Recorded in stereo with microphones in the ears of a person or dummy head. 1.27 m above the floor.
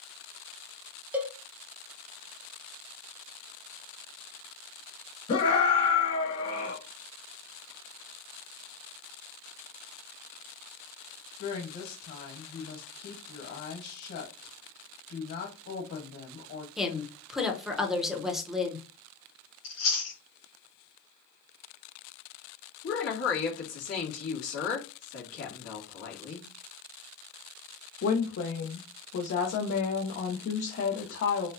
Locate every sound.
1.1 s a cowbell: 10° right (ahead or behind), 0.5 m
5.3 s a scream: 40° left (ahead or behind), 2.5 m
11.4 s a woman speaking: 65° left (ahead or behind), 1.1 m
16.8 s a woman speaking: 5° right (ahead or behind), 0.9 m
19.6 s chewing: 60° left (ahead or behind), 2 m
22.8 s a woman speaking: 80° left, 2 m
28.0 s a woman speaking: 55° left (ahead or behind), 0.7 m